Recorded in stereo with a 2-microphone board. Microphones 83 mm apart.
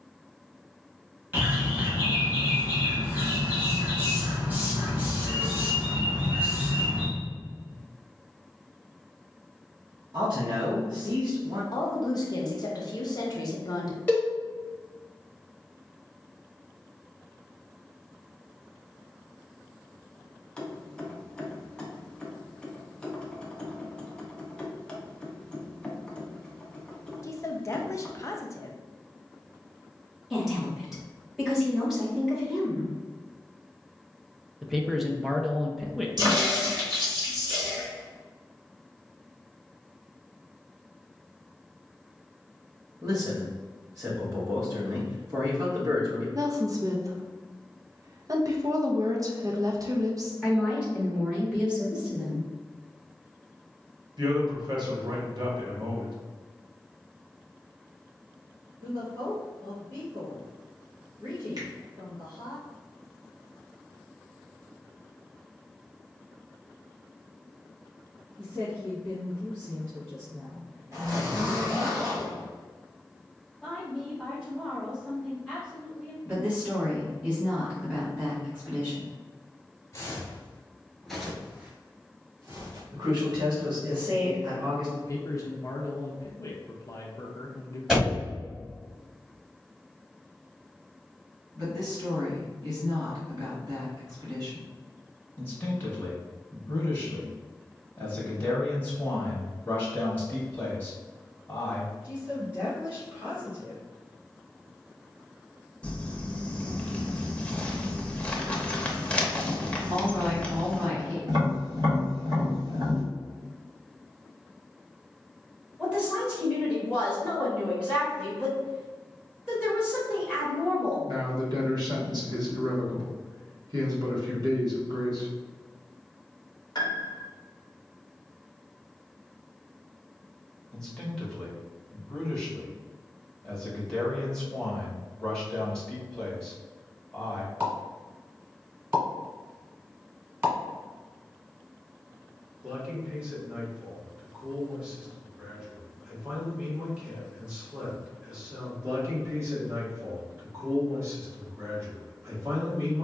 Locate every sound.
1.3 s a bird: 25° right (ahead or behind), 1.3 m
7.2 s a thud: 55° right (ahead or behind), 1.8 m
10.1 s a man speaking: 50° right (ahead or behind), 1.0 m
11.7 s a woman speaking: 50° left (ahead or behind), 0.7 m
14.1 s a cowbell: 20° left (ahead or behind), 1.0 m
20.6 s keys jangling: 10° left (ahead or behind), 0.6 m
27.2 s a woman speaking: 35° left (ahead or behind), 0.5 m
30.3 s a woman speaking: 5° right (ahead or behind), 1.5 m
34.6 s a man speaking: centre (ahead or behind), 0.5 m
36.2 s a crack: 55° right (ahead or behind), 1.3 m
43.0 s a man speaking: 45° right (ahead or behind), 1.1 m
46.4 s a woman speaking: 45° right (ahead or behind), 0.6 m
50.4 s a woman speaking: 10° right (ahead or behind), 1.5 m
54.2 s a man speaking: 60° right (ahead or behind), 1.0 m
58.8 s a woman speaking: 55° right (ahead or behind), 1.4 m
61.6 s a finger snap: 50° right (ahead or behind), 1.1 m
68.4 s a woman speaking: 35° right (ahead or behind), 1.1 m
70.9 s a zipper: 40° right (ahead or behind), 1.6 m
73.6 s a woman speaking: 5° right (ahead or behind), 1.6 m
76.2 s a woman speaking: 20° right (ahead or behind), 1.0 m
79.9 s footsteps: 35° left (ahead or behind), 1.0 m; by 82.8 s 40° right (ahead or behind), 1.3 m
82.9 s a man speaking: 50° right (ahead or behind), 1.2 m
85.0 s a man speaking: 40° left (ahead or behind), 0.5 m
87.9 s a door slam: 5° right (ahead or behind), 1.8 m
91.5 s a woman speaking: 55° right (ahead or behind), 1.8 m
95.4 s a man speaking: 25° left (ahead or behind), 1.0 m
102.0 s a woman speaking: 20° right (ahead or behind), 1.7 m
105.8 s crumpling: 15° left (ahead or behind), 0.6 m
109.9 s a woman speaking: 40° right (ahead or behind), 1.6 m
111.3 s tapping: 60° right (ahead or behind), 1.6 m
115.8 s a woman speaking: 10° right (ahead or behind), 1.7 m
121.1 s a man speaking: 50° right (ahead or behind), 1.2 m
126.8 s a piano: 55° left (ahead or behind), 0.7 m
130.7 s a man speaking: 10° left (ahead or behind), 1.3 m
137.6 s a pop: 25° right (ahead or behind), 1.3 m
142.6 s a man speaking: 10° right (ahead or behind), 1.3 m
148.8 s a man speaking: 35° right (ahead or behind), 1.6 m